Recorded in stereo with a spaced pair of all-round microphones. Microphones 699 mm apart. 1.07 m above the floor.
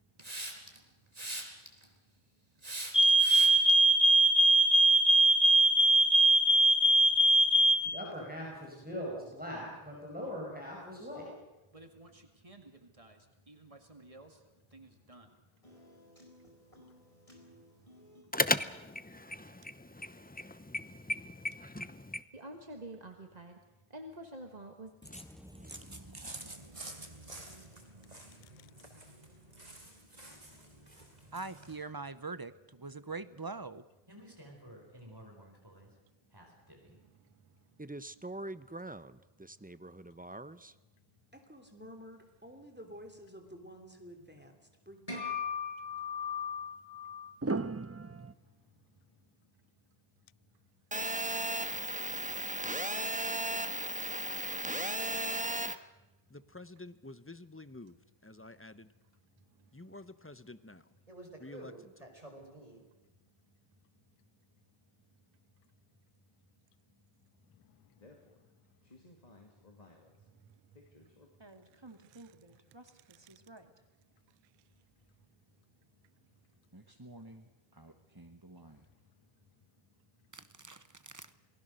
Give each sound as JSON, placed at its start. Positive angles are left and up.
{"t": 0.2, "sound": "a hiss", "side_deg": -65, "distance_m": 3.5}
{"t": 2.9, "sound": "a fire alarm", "side_deg": 10, "distance_m": 2.5}
{"t": 7.8, "sound": "a man speaking", "side_deg": -15, "distance_m": 5.5}
{"t": 11.7, "sound": "a man speaking", "side_deg": -55, "distance_m": 2.0}
{"t": 15.6, "sound": "a piano", "side_deg": 55, "distance_m": 5.0}
{"t": 18.3, "sound": "an alarm", "side_deg": 15, "distance_m": 0.7}
{"t": 22.3, "sound": "a woman speaking", "side_deg": -75, "distance_m": 1.7}
{"t": 25.0, "sound": "footsteps", "side_deg": 15, "distance_m": 1.5}
{"t": 31.3, "sound": "a woman speaking", "side_deg": -30, "distance_m": 0.8}
{"t": 34.1, "sound": "a man speaking", "side_deg": -35, "distance_m": 5.0}
{"t": 37.8, "sound": "a man speaking", "side_deg": -15, "distance_m": 0.5}
{"t": 41.3, "sound": "a woman speaking", "side_deg": -15, "distance_m": 3.0}
{"t": 45.1, "sound": "a guitar", "side_deg": 55, "distance_m": 6.5}
{"t": 47.4, "sound": "a piano", "side_deg": -25, "distance_m": 0.5}
{"t": 50.9, "sound": "a phone buzzing", "side_deg": -10, "distance_m": 0.9}
{"t": 56.3, "sound": "a man speaking", "side_deg": 20, "distance_m": 0.8}
{"t": 61.1, "sound": "a man speaking", "side_deg": -65, "distance_m": 5.5}
{"t": 68.0, "sound": "a man speaking", "side_deg": 65, "distance_m": 2.5}
{"t": 71.4, "sound": "a woman speaking", "side_deg": -35, "distance_m": 2.0}
{"t": 76.7, "sound": "a man speaking", "side_deg": -30, "distance_m": 1.4}
{"t": 80.3, "sound": "tearing paper", "side_deg": -25, "distance_m": 0.8}